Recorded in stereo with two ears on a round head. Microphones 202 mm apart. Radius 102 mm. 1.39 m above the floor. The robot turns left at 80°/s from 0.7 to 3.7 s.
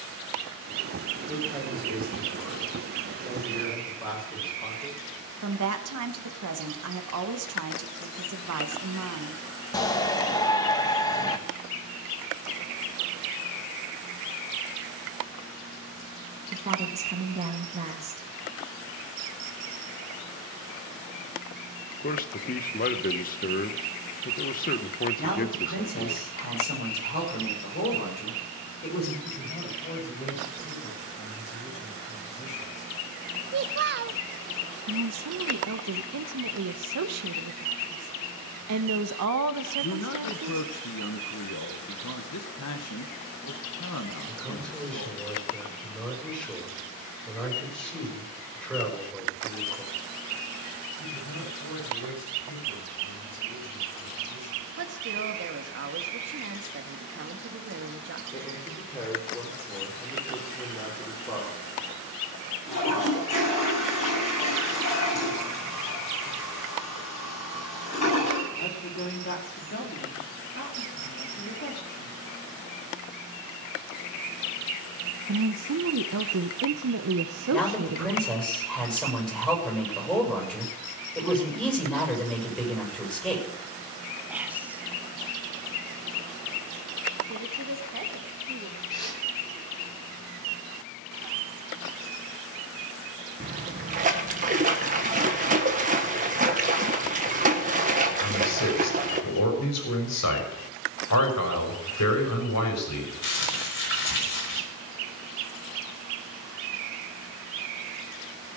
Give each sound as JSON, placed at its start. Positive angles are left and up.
{"t": 1.3, "sound": "a man speaking", "azimuth_deg": -5, "distance_m": 6.5}
{"t": 5.4, "sound": "a woman speaking", "side_deg": -80, "distance_m": 1.3}
{"t": 9.7, "sound": "a shout", "side_deg": 15, "distance_m": 1.1}
{"t": 16.5, "sound": "a woman speaking", "side_deg": -30, "distance_m": 1.7}
{"t": 22.0, "sound": "a man speaking", "side_deg": 40, "distance_m": 1.0}
{"t": 25.2, "sound": "a man speaking", "side_deg": 45, "distance_m": 5.0}
{"t": 29.2, "sound": "a man speaking", "side_deg": 35, "distance_m": 8.0}
{"t": 33.5, "sound": "a child speaking", "side_deg": -50, "distance_m": 0.6}
{"t": 34.9, "sound": "a woman speaking", "side_deg": -80, "distance_m": 1.1}
{"t": 39.8, "sound": "a man speaking", "side_deg": 80, "distance_m": 1.4}
{"t": 44.3, "sound": "a man speaking", "side_deg": 5, "distance_m": 5.5}
{"t": 51.0, "sound": "a man speaking", "side_deg": 55, "distance_m": 7.5}
{"t": 54.8, "sound": "a woman speaking", "side_deg": -55, "distance_m": 1.8}
{"t": 58.3, "sound": "a man speaking", "side_deg": 15, "distance_m": 5.5}
{"t": 62.7, "sound": "a toilet flushing", "side_deg": 35, "distance_m": 9.5}
{"t": 68.6, "sound": "a woman speaking", "side_deg": 50, "distance_m": 3.5}
{"t": 75.3, "sound": "a woman speaking", "side_deg": -70, "distance_m": 0.8}
{"t": 77.5, "sound": "a man speaking", "side_deg": 5, "distance_m": 6.0}
{"t": 84.3, "sound": "whispering", "side_deg": -5, "distance_m": 0.6}
{"t": 87.3, "sound": "a woman speaking", "side_deg": -45, "distance_m": 2.5}
{"t": 88.9, "sound": "tearing paper", "side_deg": 20, "distance_m": 7.0}
{"t": 93.4, "sound": "a splash", "side_deg": -35, "distance_m": 1.4}
{"t": 98.2, "sound": "a man speaking", "side_deg": 85, "distance_m": 4.0}
{"t": 103.2, "sound": "crumpling", "side_deg": 60, "distance_m": 5.5}